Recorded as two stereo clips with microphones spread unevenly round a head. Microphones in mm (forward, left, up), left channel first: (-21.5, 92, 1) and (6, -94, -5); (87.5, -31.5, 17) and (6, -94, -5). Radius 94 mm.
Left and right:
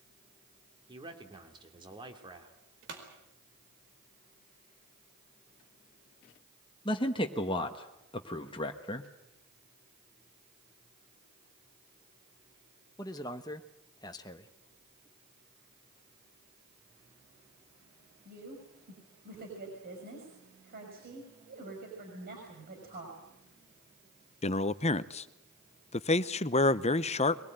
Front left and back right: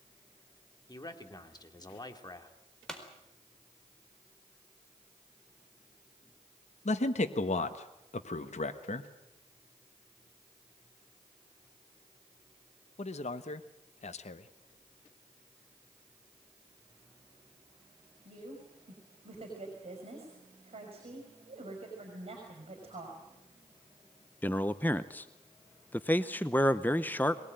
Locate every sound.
0.9 s a man speaking: 15° right, 2.5 m
2.9 s a pop: 50° right, 4.5 m
6.8 s a man speaking: 35° left, 1.2 m
13.0 s a man speaking: 25° left, 1.0 m
18.2 s a woman speaking: 120° right, 5.5 m
24.4 s a man speaking: 120° left, 0.6 m